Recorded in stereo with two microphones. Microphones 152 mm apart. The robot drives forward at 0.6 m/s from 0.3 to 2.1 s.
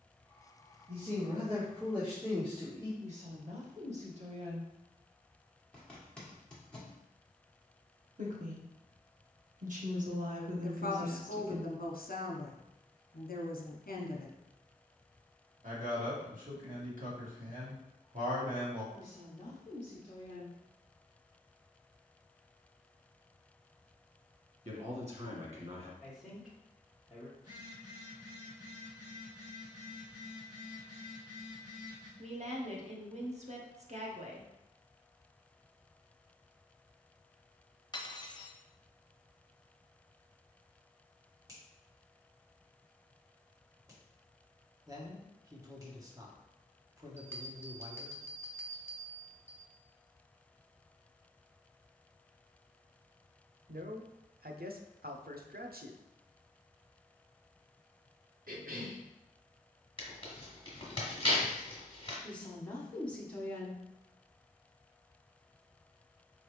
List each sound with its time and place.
0.9 s a man speaking: 45° right (ahead or behind), 1.4 m; by 2.9 s 30° right (ahead or behind), 1.9 m
3.0 s a woman speaking: 50° right (ahead or behind), 1.6 m
5.7 s a zipper: 5° left (ahead or behind), 1.3 m
8.2 s a woman speaking: 60° right (ahead or behind), 1.1 m
10.6 s a woman speaking: 75° left (ahead or behind), 0.9 m
15.6 s a man speaking: 60° right (ahead or behind), 2.0 m
18.9 s a woman speaking: 25° left (ahead or behind), 0.9 m
24.6 s a man speaking: 45° right (ahead or behind), 1.2 m
26.0 s a man speaking: 5° right (ahead or behind), 1.7 m
27.4 s a phone buzzing: 25° right (ahead or behind), 1.8 m
32.2 s a woman speaking: 50° right (ahead or behind), 0.9 m
37.9 s cutlery clinking: 30° left (ahead or behind), 0.6 m
41.5 s a finger snap: 20° right (ahead or behind), 1.8 m
44.9 s a man speaking: 25° right (ahead or behind), 0.9 m
47.2 s a bell: 15° left (ahead or behind), 0.9 m
53.7 s a man speaking: 85° right, 0.6 m
58.5 s a cough: 70° right (ahead or behind), 1.1 m
60.0 s tearing paper: 35° left (ahead or behind), 1.5 m
62.2 s a woman speaking: 10° left (ahead or behind), 1.2 m